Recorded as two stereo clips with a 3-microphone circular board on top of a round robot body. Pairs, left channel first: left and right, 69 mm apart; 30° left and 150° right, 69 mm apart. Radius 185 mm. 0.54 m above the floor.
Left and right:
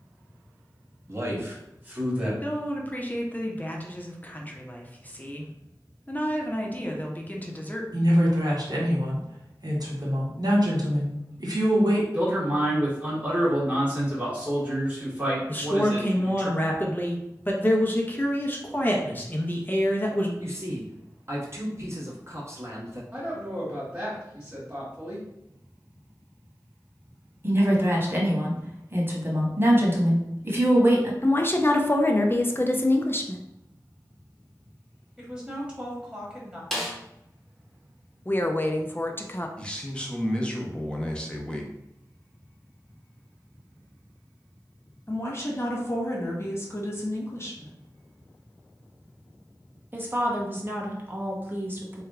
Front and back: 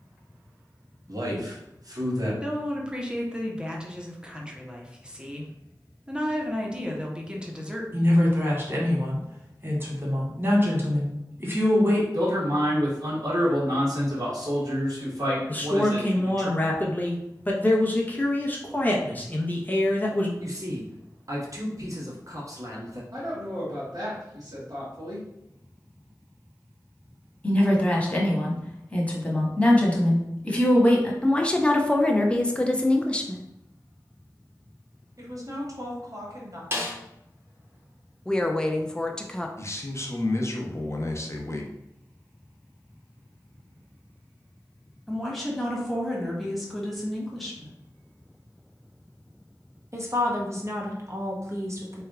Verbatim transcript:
life through that. They'll won't appreciate the advantages of country life, you see. And I have an idea they'll begin to desert. He never thrashed anyone, answered the monk. Now, gentlemen, if you will wait. Filled her mind with unutterable nonsense about soldiers who fight. The storm came on rapidly, but there was a curious quietness in the air that was... You see, I've two pieces of copse land that... I don't know about that, he said thoughtfully. He never thrashed anyone, answered the monk. Now, gentlemen, if you will wait... And why should not a foreigner be as good as an Englishman? It was now twelve o'clock at night. We are waiting for it to come. He seems so miserable when I say wait. And why should not a foreigner be as good as an Englishman? His father was not at all pleased with the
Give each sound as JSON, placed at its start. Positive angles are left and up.
{"t": 1.1, "sound": "a man speaking", "azimuth_deg": -135, "distance_m": 1.4}
{"t": 2.4, "sound": "a woman speaking", "azimuth_deg": 140, "distance_m": 1.0}
{"t": 7.9, "sound": "a woman speaking", "azimuth_deg": -95, "distance_m": 1.8}
{"t": 12.1, "sound": "a man speaking", "azimuth_deg": -165, "distance_m": 2.0}
{"t": 15.5, "sound": "a man speaking", "azimuth_deg": 65, "distance_m": 1.1}
{"t": 20.4, "sound": "a man speaking", "azimuth_deg": -130, "distance_m": 1.7}
{"t": 23.1, "sound": "a woman speaking", "azimuth_deg": -170, "distance_m": 1.8}
{"t": 27.4, "sound": "a woman speaking", "azimuth_deg": -40, "distance_m": 1.1}
{"t": 31.2, "sound": "a woman speaking", "azimuth_deg": 90, "distance_m": 0.7}
{"t": 35.2, "sound": "a woman speaking", "azimuth_deg": -165, "distance_m": 1.8}
{"t": 36.7, "sound": "a snare drum", "azimuth_deg": 180, "distance_m": 1.3}
{"t": 38.2, "sound": "a woman speaking", "azimuth_deg": 100, "distance_m": 0.6}
{"t": 39.6, "sound": "a man speaking", "azimuth_deg": 20, "distance_m": 1.0}
{"t": 45.1, "sound": "a woman speaking", "azimuth_deg": 120, "distance_m": 1.6}
{"t": 49.9, "sound": "a woman speaking", "azimuth_deg": -140, "distance_m": 1.4}